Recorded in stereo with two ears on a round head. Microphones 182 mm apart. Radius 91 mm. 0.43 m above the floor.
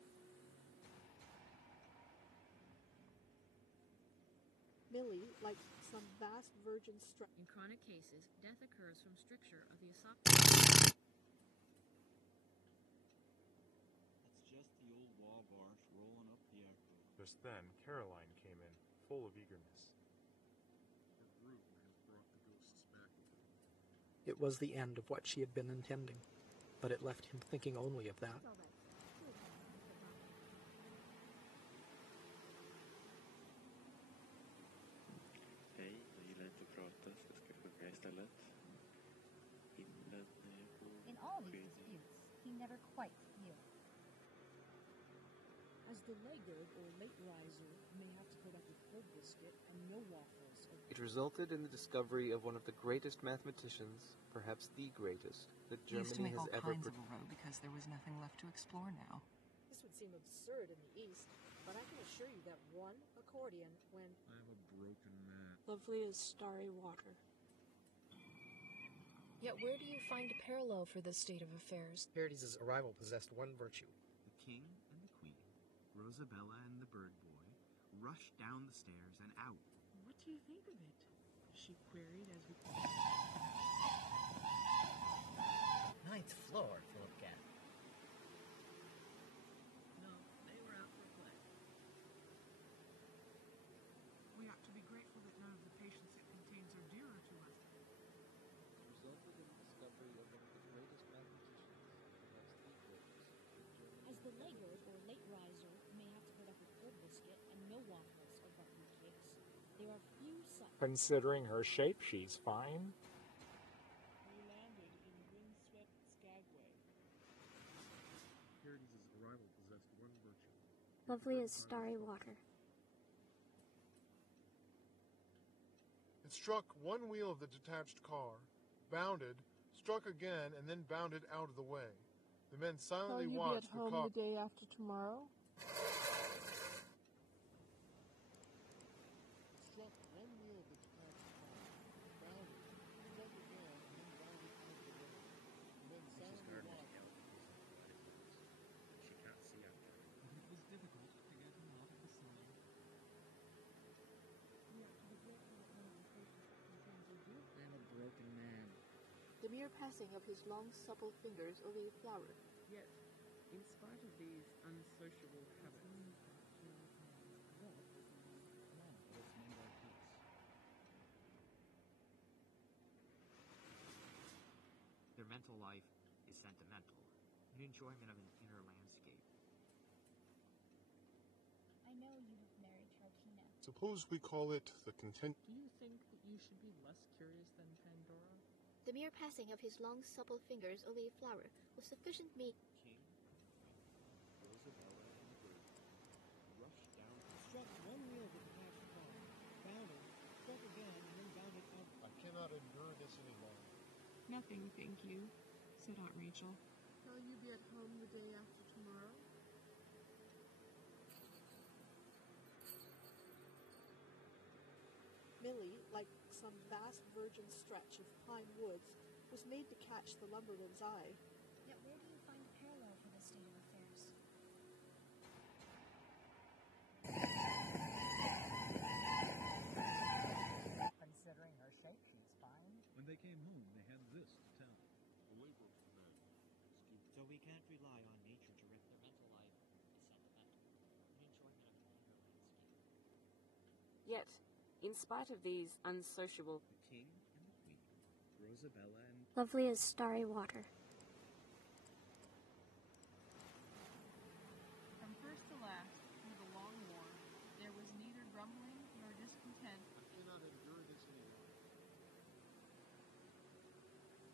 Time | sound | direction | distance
4.9 | a woman speaking | 25° left (ahead or behind) | ?
7.4 | a woman speaking | 75° right (ahead or behind) | ?
10.2 | a drill | centre (ahead or behind) | ?
14.2 | a man speaking | 80° right | ?
17.2 | a man speaking | 10° left (ahead or behind) | ?
21.2 | a man speaking | 70° left (ahead or behind) | ?
24.3 | a man speaking | 5° left (ahead or behind) | ?
28.4 | a woman speaking | 55° right (ahead or behind) | ?
35.1 | singing | 45° left (ahead or behind) | ?
41.0 | a woman speaking | 5° right (ahead or behind) | ?
45.9 | a woman speaking | 20° right (ahead or behind) | ?
50.9 | a man speaking | 20° right (ahead or behind) | ?
55.9 | a woman speaking | 5° left (ahead or behind) | ?
59.7 | a woman speaking | 25° right (ahead or behind) | ?
64.3 | a man speaking | 75° right (ahead or behind) | ?
65.7 | a woman speaking | 25° right (ahead or behind) | ?
68.1 | a bird | 10° left (ahead or behind) | ?
69.4 | a woman speaking | 35° right (ahead or behind) | ?
72.2 | a man speaking | 50° right (ahead or behind) | ?
74.3 | a man speaking | 70° right (ahead or behind) | ?
79.9 | a woman speaking | centre (ahead or behind) | ?
82.7 | a bird | 35° right (ahead or behind) | ?
86.0 | a man speaking | 45° left (ahead or behind) | ?
90.0 | a man speaking | 45° right (ahead or behind) | ?
94.3 | a woman speaking | 70° right (ahead or behind) | ?
98.8 | a man speaking | 40° right (ahead or behind) | ?
104.0 | a woman speaking | 35° right (ahead or behind) | ?
110.8 | a man speaking | 25° left (ahead or behind) | ?
114.2 | a woman speaking | 30° right (ahead or behind) | ?
118.6 | a man speaking | 60° left (ahead or behind) | ?
121.1 | a woman speaking | 15° left (ahead or behind) | ?
126.2 | a man speaking | centre (ahead or behind) | ?
133.1 | a woman speaking | 15° right (ahead or behind) | ?
135.6 | a sliding door | 15° right (ahead or behind) | ?
139.5 | a man speaking | 25° right (ahead or behind) | ?
146.2 | a man speaking | 65° right (ahead or behind) | ?
150.2 | a man speaking | 40° right (ahead or behind) | ?
154.7 | a woman speaking | 30° right (ahead or behind) | ?
157.5 | a man speaking | 55° right (ahead or behind) | ?
159.4 | a woman speaking | 15° right (ahead or behind) | ?
162.7 | a woman speaking | centre (ahead or behind) | ?
165.6 | a woman speaking | 10° left (ahead or behind) | ?
168.7 | a man speaking | 35° right (ahead or behind) | ?
175.2 | a man speaking | 10° right (ahead or behind) | ?
181.8 | a woman speaking | 30° right (ahead or behind) | ?
183.6 | a man speaking | 25° right (ahead or behind) | ?
185.4 | a woman speaking | 50° right (ahead or behind) | ?
188.9 | a woman speaking | 45° right (ahead or behind) | ?
192.6 | a man speaking | 45° right (ahead or behind) | ?
197.3 | a man speaking | 40° left (ahead or behind) | ?
202.0 | a man speaking | 30° left (ahead or behind) | ?
204.3 | a woman speaking | 35° left (ahead or behind) | ?
207.1 | a woman speaking | 20° right (ahead or behind) | ?
211.1 | a rattle | 75° right (ahead or behind) | ?
215.4 | a woman speaking | 25° left (ahead or behind) | ?
221.7 | a woman speaking | 45° right (ahead or behind) | ?
227.0 | a bird | 10° left (ahead or behind) | ?
231.0 | a man speaking | 15° left (ahead or behind) | ?
232.9 | a man speaking | 80° right | ?
235.3 | a man speaking | 80° right | ?
237.1 | a man speaking | 75° right (ahead or behind) | ?
238.9 | a man speaking | 75° right (ahead or behind) | ?
244.1 | a woman speaking | 20° left (ahead or behind) | ?
246.7 | a man speaking | 50° left (ahead or behind) | ?
249.4 | a woman speaking | 10° right (ahead or behind) | ?
255.0 | a woman speaking | 10° right (ahead or behind) | ?
259.9 | a man speaking | 80° right | ?